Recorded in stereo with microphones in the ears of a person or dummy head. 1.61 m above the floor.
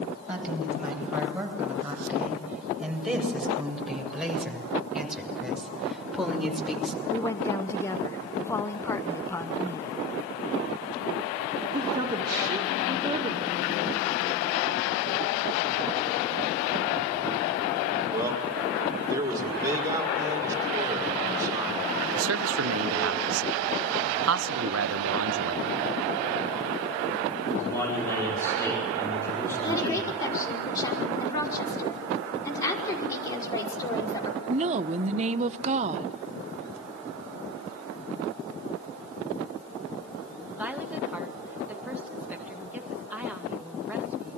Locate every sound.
0.3 s a woman speaking: 10° right (ahead or behind), 8.5 m; by 7.0 s centre (ahead or behind), 5 m
7.1 s a woman speaking: 15° left (ahead or behind), 1.6 m
11.7 s a woman speaking: 25° right (ahead or behind), 2.5 m
18.1 s a man speaking: 20° right (ahead or behind), 5.5 m
22.1 s a man speaking: 85° right, 1.0 m
27.5 s a man speaking: 15° left (ahead or behind), 5 m
29.6 s a woman speaking: 20° left (ahead or behind), 5 m
34.5 s a woman speaking: 40° right (ahead or behind), 1.0 m
40.5 s a woman speaking: 10° right (ahead or behind), 2.5 m